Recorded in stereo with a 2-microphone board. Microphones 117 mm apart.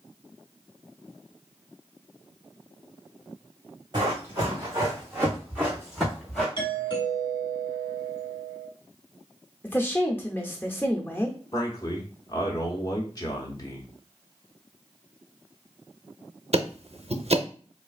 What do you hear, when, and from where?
3.9 s running footsteps: 40° right (ahead or behind), 1.9 m; by 6.5 s 5° left (ahead or behind), 2 m
6.6 s a doorbell: 40° left (ahead or behind), 1.9 m
9.6 s a woman speaking: 15° left (ahead or behind), 0.8 m
11.5 s a man speaking: 30° left (ahead or behind), 0.8 m
16.5 s ticking: 65° right (ahead or behind), 0.5 m